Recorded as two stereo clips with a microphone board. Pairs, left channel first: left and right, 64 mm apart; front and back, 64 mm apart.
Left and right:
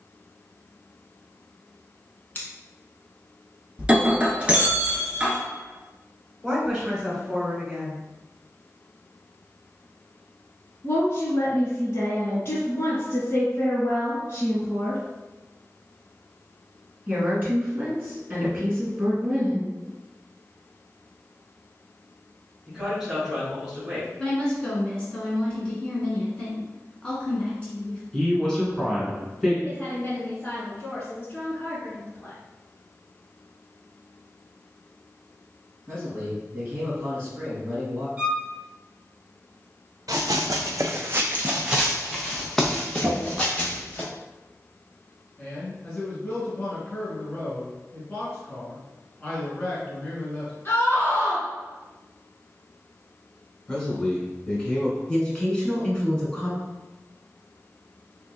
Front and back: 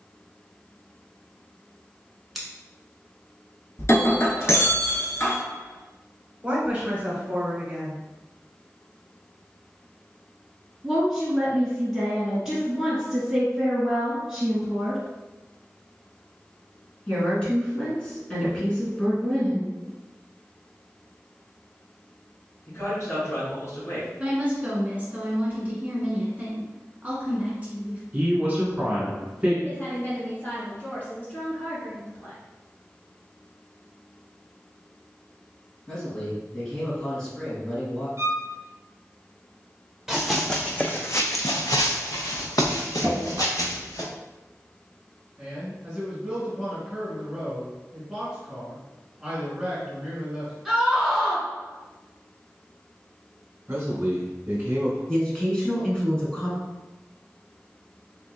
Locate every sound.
2.4 s scissors: 90° left, 0.9 m
3.8 s breaking glass: 25° right, 0.8 m
6.4 s a woman speaking: 155° right, 1.3 m
10.8 s a woman speaking: 105° left, 1.5 m
17.1 s a woman speaking: 60° right, 2.0 m
22.7 s a man speaking: 15° right, 1.9 m
24.2 s a woman speaking: 140° left, 1.5 m
28.1 s a woman speaking: 155° left, 1.6 m
29.6 s a woman speaking: 40° left, 1.5 m
35.9 s a man speaking: 60° right, 1.9 m
38.2 s a violin: 155° right, 0.9 m
40.1 s running footsteps: 95° right, 0.7 m; by 44.0 s 20° left, 1.7 m
43.0 s dripping: 160° right, 1.2 m
45.4 s a man speaking: 125° left, 1.3 m
50.6 s a scream: 95° left, 2.0 m
53.7 s a man speaking: 160° left, 1.1 m
55.1 s a woman speaking: 45° left, 1.1 m